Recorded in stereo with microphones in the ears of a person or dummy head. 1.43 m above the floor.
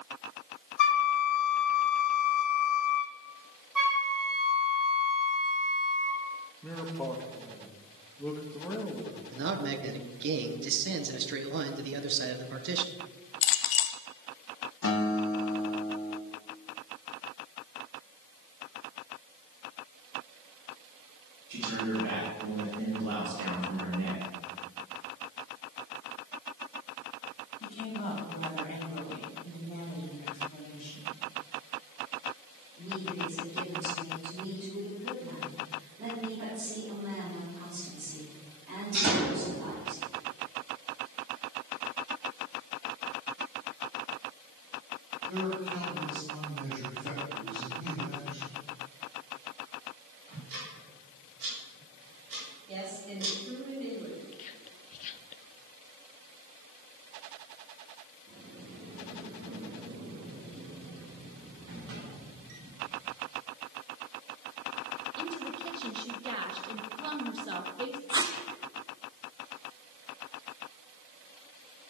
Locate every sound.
0.8 s a flute: 60° left (ahead or behind), 0.5 m
3.8 s a flute: 5° right (ahead or behind), 3 m
6.6 s a man speaking: 10° left (ahead or behind), 1.5 m
9.3 s a man speaking: 55° right (ahead or behind), 1.0 m
13.4 s a clink: 60° left (ahead or behind), 0.5 m
14.8 s a guitar: 65° left (ahead or behind), 0.9 m
21.5 s a man speaking: 80° right, 2.5 m
27.6 s a woman speaking: 40° left (ahead or behind), 2.5 m
32.8 s a woman speaking: 25° right (ahead or behind), 4 m
38.9 s a door slam: 50° right (ahead or behind), 4 m
45.3 s a man speaking: 45° right (ahead or behind), 3 m
50.3 s ticking: 60° right (ahead or behind), 4 m
52.7 s a woman speaking: 25° right (ahead or behind), 3.5 m
54.3 s whispering: 45° left (ahead or behind), 0.7 m
58.3 s a sliding door: 60° right (ahead or behind), 2 m
65.2 s a woman speaking: 25° right (ahead or behind), 1.2 m
68.1 s tape being pulled: 25° right (ahead or behind), 0.5 m